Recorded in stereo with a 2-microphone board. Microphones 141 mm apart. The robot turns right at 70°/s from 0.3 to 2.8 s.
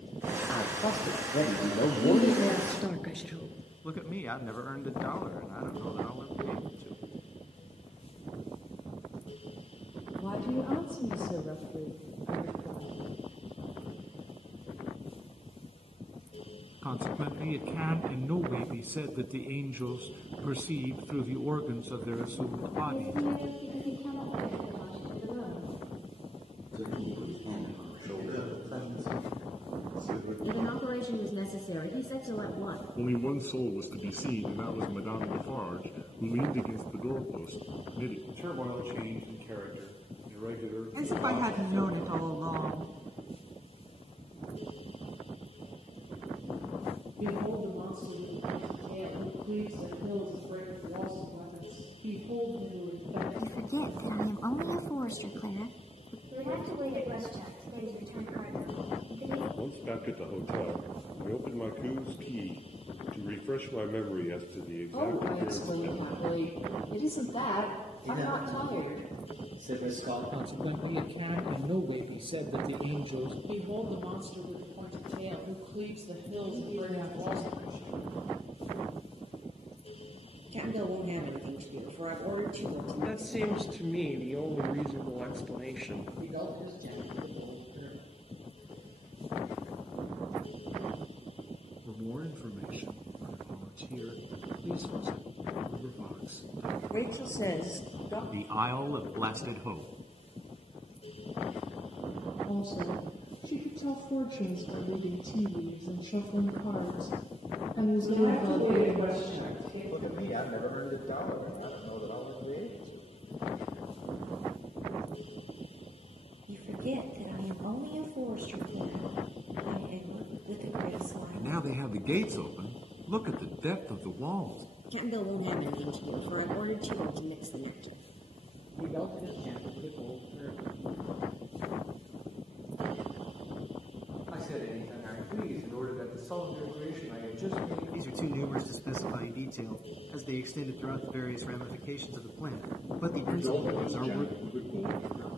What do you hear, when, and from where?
0.5 s a man speaking: 15° left, 5 m; by 2.8 s 175° left, 5 m
2.0 s a woman speaking: 120° left, 2.5 m; by 3.6 s 175° left, 2.5 m
3.8 s a man speaking: 15° left (ahead or behind), 1.1 m
10.2 s a woman speaking: 10° left (ahead or behind), 6.5 m
16.8 s a man speaking: 15° right (ahead or behind), 1.3 m
22.9 s a woman speaking: 10° left (ahead or behind), 7 m
26.7 s a man speaking: 30° right (ahead or behind), 8.5 m
28.2 s a man speaking: 65° right (ahead or behind), 8 m
30.4 s a woman speaking: 25° left (ahead or behind), 2 m
33.0 s a man speaking: 15° left (ahead or behind), 1.1 m
38.3 s a man speaking: 15° right (ahead or behind), 4.5 m
41.0 s a woman speaking: 25° right (ahead or behind), 1.2 m
47.2 s a woman speaking: 65° right (ahead or behind), 5.5 m
53.4 s a woman speaking: 20° left (ahead or behind), 1.1 m
56.3 s a woman speaking: 35° right (ahead or behind), 9 m
59.6 s a man speaking: 10° left (ahead or behind), 2.5 m
64.9 s a woman speaking: 40° left (ahead or behind), 5.5 m
68.0 s a man speaking: 65° right (ahead or behind), 8 m
70.3 s a man speaking: 40° right (ahead or behind), 2.5 m
73.5 s a woman speaking: 45° right (ahead or behind), 5 m
76.4 s a woman speaking: 30° right (ahead or behind), 9 m
80.5 s a woman speaking: 45° right (ahead or behind), 4 m
83.0 s a woman speaking: centre (ahead or behind), 2.5 m
86.2 s a man speaking: 75° right (ahead or behind), 6 m
91.8 s a man speaking: 10° right (ahead or behind), 1.5 m
96.9 s a woman speaking: 20° left (ahead or behind), 3 m
98.3 s a man speaking: 20° right (ahead or behind), 1.2 m
102.5 s a woman speaking: 30° left (ahead or behind), 3 m
108.0 s a woman speaking: 45° right (ahead or behind), 10 m
109.9 s a man speaking: 55° left (ahead or behind), 6 m
116.5 s a woman speaking: 70° right (ahead or behind), 4 m
121.3 s a man speaking: 15° right (ahead or behind), 1.1 m
124.9 s a woman speaking: 45° left (ahead or behind), 1.9 m
128.8 s a man speaking: 5° left (ahead or behind), 4 m
134.3 s a man speaking: centre (ahead or behind), 9 m
137.9 s a man speaking: 15° left (ahead or behind), 1.4 m
143.3 s a man speaking: 15° left (ahead or behind), 6.5 m